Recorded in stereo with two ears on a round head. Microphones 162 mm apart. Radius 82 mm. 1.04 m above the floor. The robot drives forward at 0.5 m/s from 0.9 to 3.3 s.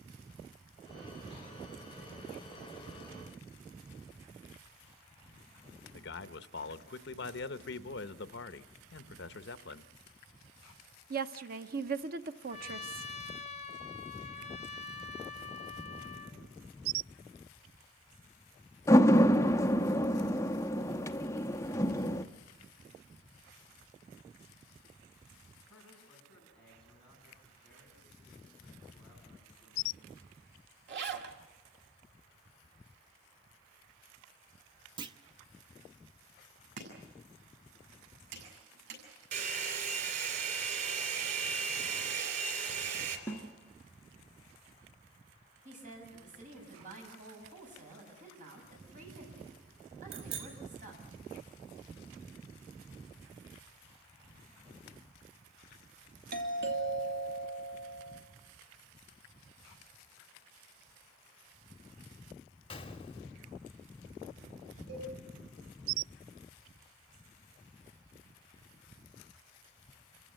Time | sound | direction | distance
5.9 | a man speaking | 70° left (ahead or behind) | 0.8 m
11.1 | a woman speaking | 55° right (ahead or behind) | 0.9 m
12.5 | a trumpet | 40° left (ahead or behind) | 1.2 m
18.9 | a door slam | 15° left (ahead or behind) | 0.8 m
25.7 | a man speaking | 5° left (ahead or behind) | 10 m
30.9 | a zipper | 65° right (ahead or behind) | 1.8 m
35.0 | a clunk | 25° right (ahead or behind) | 0.7 m
36.8 | chopping | 70° right (ahead or behind) | 7 m
39.3 | a hair dryer | 55° right (ahead or behind) | 3 m
43.3 | a snare drum | 10° left (ahead or behind) | 2.5 m
45.6 | a woman speaking | 45° right (ahead or behind) | 8 m
50.1 | a bicycle bell | 80° right | 4 m
56.3 | a doorbell | 55° right (ahead or behind) | 2.5 m
62.7 | a gunshot | 30° left (ahead or behind) | 0.9 m
64.9 | a cowbell | 75° right (ahead or behind) | 6.5 m